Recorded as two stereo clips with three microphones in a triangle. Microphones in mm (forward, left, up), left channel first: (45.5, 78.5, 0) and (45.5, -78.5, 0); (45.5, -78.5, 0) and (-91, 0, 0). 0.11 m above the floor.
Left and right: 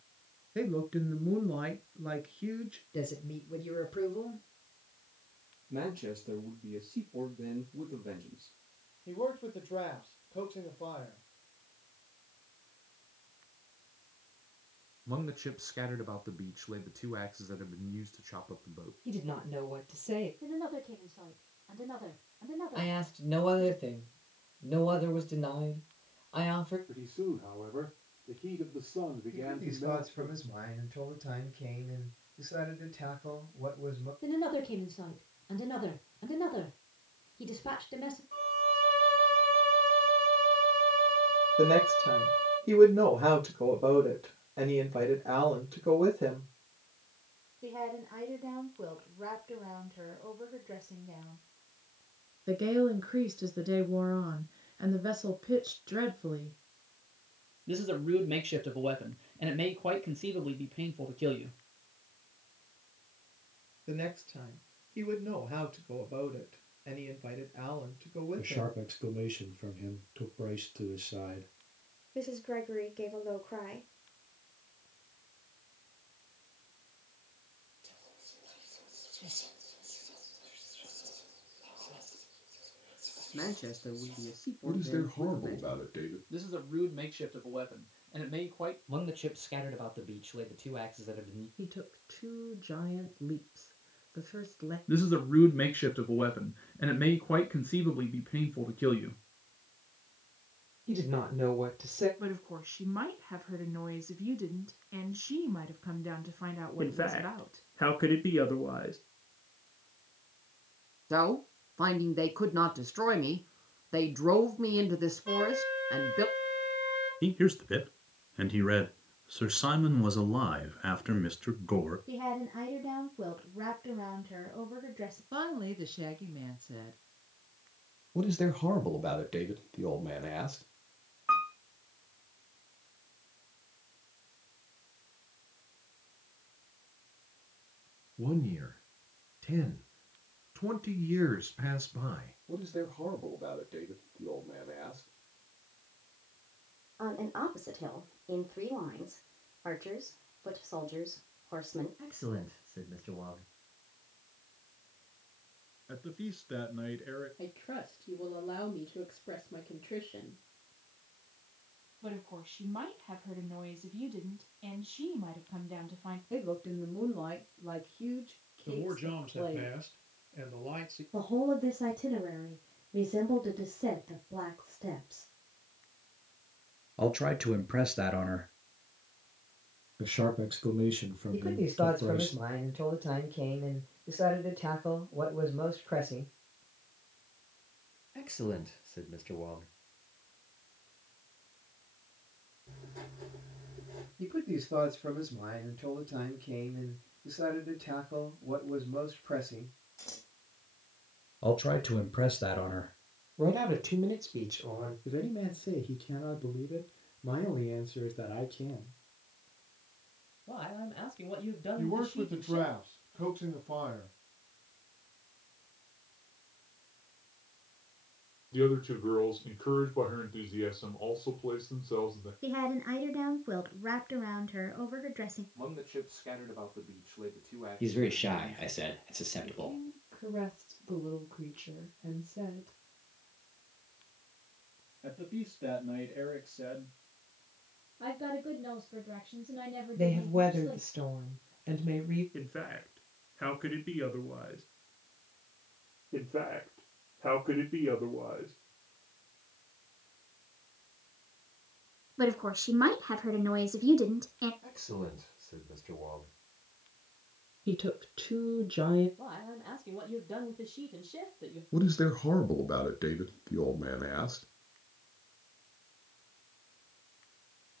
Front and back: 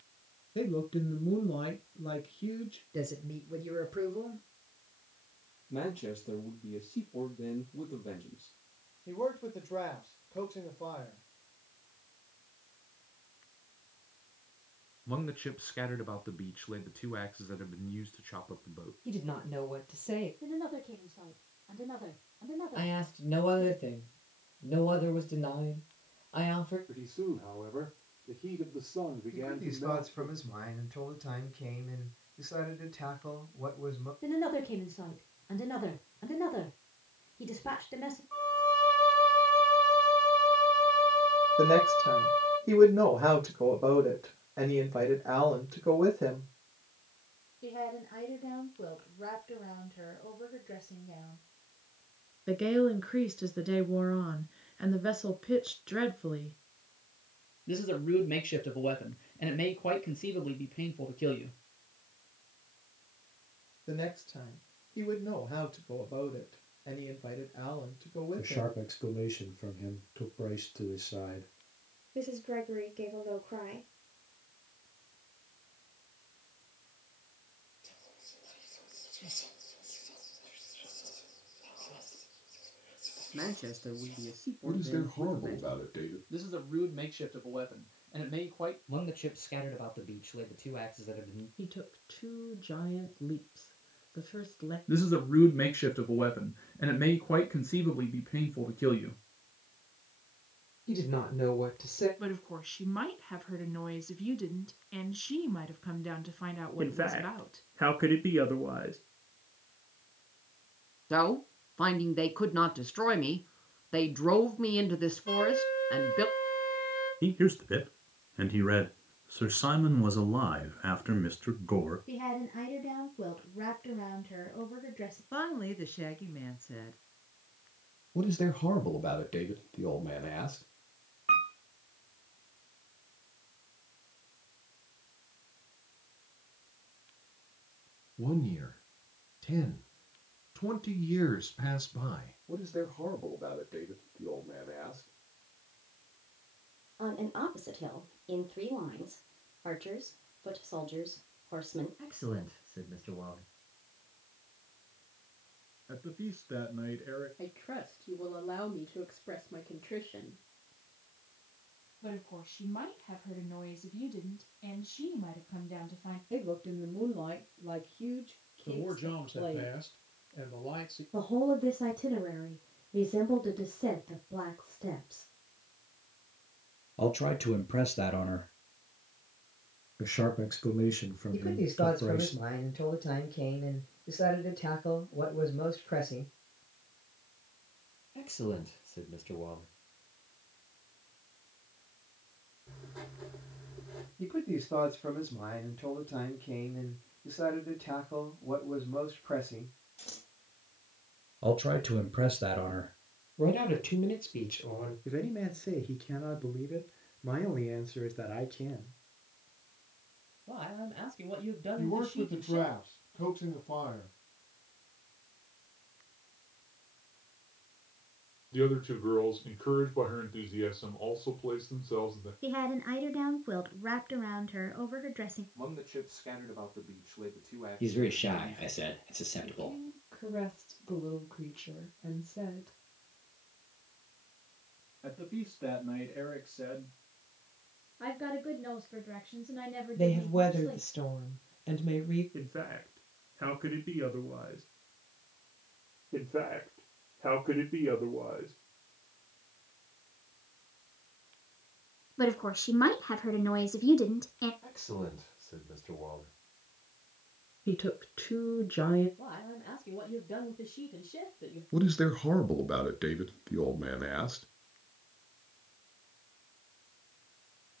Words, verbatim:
They looked in the moonlight like huge... Does it meet with your approval? Manchester would be a seaport then with a vengeance. He worked with the drafts, coaxing the fire. Among the chips scattered about the beach lay the two axes that had been used to chop up the boat. He did not know what to say. Then another came in sight, and another, and another. I asked no other thing. No other was denied. I offered... Pretty soon, however, the heat of the sun began to melt. He put these thoughts from his mind until the time came and decided to tackle what was... Mo then another came in sight, and another, and another. He dispatched a message. The next time, he would know how to go about it, and he invited Alan to go with him. She had an eiderdown quilt wrapped around her over her dressing gown. The gale increased as the day wore on, and the vessel pitched dreadfully. This is a rude makeshift of a weapon, and it may quite conceivably be painful to kill you. The next time, he would know how to go about it, and he invited Alan to go with him. A sharp exclamation from him took Bryce to his side. Missus Gregory gave a low cry. Manchester would be a seaport. What is there horrible about it, David? This is a rude makeshift of a weapon, and it may quite... Among the chips scattered about the beach lay the two axes that had been... He took two giant leaps. The first let... This is a rude makeshift of a weapon, and it may quite conceivably be painful to kill you. He did not know what to say. But of course she might have heard a noise if you didn't, and she might have come down to find out what it was about. How could it be otherwise? So, finding they could not destroy me, they drove me into this forest and built... Here's the bit. And he read, Sir Simon was alive after Mister Gore. She had an eiderdown quilt wrapped around her over her dressing. Finally, the Shaggy Man said, What is there horrible about it, David? The old man asked. One year, ten, twenty years passed by. What is there horrible about it, David? The old man asked. On an opposite hill, in three lines, archers, foot soldiers, horsemen. Excellent, said Mister Wally. At the feast that night, Eric... I trust you will allow me to express my contrition. But of course she might have heard a noise if you didn't, and she might have come down to find... They looked in the moonlight like huge cakes. The war joms had passed, and the lights... The whole of this itinerary resembled a descent of black steps. I'll try to impress that on her. A sharp exclamation from him. He put these thoughts from his mind until the time came and decided to tackle what was most pressing. Excellent, said Mister Wally. He put these thoughts from his mind until the time came and decided to tackle what was most pressing. I'll try to impress that on her. Write out a two-minute speech on, if any man say he cannot believe it, my only answer is that I can. Why, I'm asking what you have done. You worked with the drafts, coaxing the fire. The other two girls, encouraged by her enthusiasm, also placed themselves in the... She had an eiderdown quilt wrapped around her over her dressing. Among the chips scattered about the beach lay the two axes... He's very shy, I said, and susceptible. The king caressed the little creature and said... At the feast that night, Eric said... I've got a good nose for directions, and I never... They have weathered the storm, and may reap... In fact, how could it be otherwise? In fact... How could it be otherwise? But of course she might have heard a noise if you didn't, and... Excellent, said Mister Wally. He took two giant... Why, I'm asking what you've done with the sheet and shift that you... What is there horrible about it, David? The old man asked.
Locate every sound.
0.6 s a woman speaking: 10° right, 1.6 m
2.9 s a man speaking: 110° left, 1.6 m
5.7 s a man speaking: 75° right, 3 m
9.1 s a man speaking: 40° left, 3 m
15.1 s a man speaking: 95° right, 1.2 m
19.1 s a woman speaking: 125° right, 3 m
20.4 s a woman speaking: 150° right, 5 m
22.8 s a man speaking: straight ahead, 3.5 m
26.9 s a man speaking: 145° right, 5.5 m
29.3 s a man speaking: 120° right, 6.5 m
34.2 s a woman speaking: 40° left, 2.5 m
38.3 s a violin: 115° right, 4.5 m
41.6 s a woman speaking: 140° right, 4.5 m
47.6 s a woman speaking: 20° right, 4 m
52.5 s a woman speaking: 125° right, 1.3 m
57.7 s a man speaking: 45° right, 2.5 m
63.9 s a woman speaking: 90° right, 2.5 m
68.4 s a man speaking: 95° right, 3 m
72.2 s a woman speaking: 175° left, 2 m
77.8 s whispering: 45° right, 2.0 m
83.3 s a man speaking: 115° left, 1.4 m
84.7 s a man speaking: 30° left, 2.5 m
86.3 s a man speaking: 145° right, 3.5 m
88.9 s a man speaking: 45° right, 2.5 m
91.6 s a woman speaking: 50° right, 1.6 m
94.9 s a man speaking: 25° left, 1.2 m
100.9 s a woman speaking: 50° right, 3.5 m
102.2 s a woman speaking: 115° right, 1.3 m
106.8 s a man speaking: 110° left, 1.1 m
111.1 s a woman speaking: 100° right, 1.1 m
115.3 s a flute: 10° right, 3 m
117.2 s a man speaking: 165° right, 1.0 m
122.1 s a woman speaking: 30° right, 2.5 m
125.3 s a woman speaking: 90° right, 1.2 m
128.2 s a man speaking: straight ahead, 2.5 m
131.3 s a piano: 165° right, 2 m
138.2 s a man speaking: 40° right, 1.7 m
142.5 s a man speaking: 140° right, 4.5 m
147.0 s a woman speaking: 160° right, 3.5 m
152.0 s a man speaking: 145° right, 1.6 m
155.9 s a man speaking: 175° right, 1.2 m
157.4 s a woman speaking: 40° left, 2 m
162.0 s a woman speaking: 40° right, 4 m
166.3 s a woman speaking: 165° right, 4.5 m
168.7 s a man speaking: 80° right, 2.5 m
171.1 s a woman speaking: 150° right, 3.5 m
177.0 s a man speaking: 5° right, 1.5 m
180.0 s a man speaking: 80° right, 2 m
181.3 s a man speaking: 10° right, 3.5 m
188.2 s a man speaking: 10° left, 1.8 m
192.7 s writing: 125° right, 6 m
194.2 s a man speaking: 110° right, 5 m
200.0 s scissors: 20° left, 2.5 m
201.4 s a man speaking: 125° left, 1.6 m
203.4 s a man speaking: 25° right, 3 m
205.1 s a man speaking: 55° left, 1.9 m
210.5 s a man speaking: 125° left, 1.6 m
211.8 s a man speaking: 60° right, 3.5 m
218.5 s a man speaking: 30° left, 3 m
222.4 s a woman speaking: 145° right, 1.3 m
225.6 s a man speaking: 145° right, 5 m
227.8 s a man speaking: 5° left, 2.5 m
229.4 s a woman speaking: 120° right, 3.5 m
235.0 s a man speaking: 125° right, 5.5 m
238.0 s a woman speaking: 130° right, 1.9 m
240.0 s a woman speaking: 75° right, 2.5 m
242.3 s a man speaking: 175° left, 1.8 m
246.1 s a man speaking: 140° right, 4.5 m
252.2 s a woman speaking: 60° right, 1.1 m
254.6 s a man speaking: 110° right, 5 m
257.7 s a woman speaking: 95° right, 1.5 m
259.2 s a man speaking: 15° right, 3.5 m
261.7 s a man speaking: 65° left, 1.2 m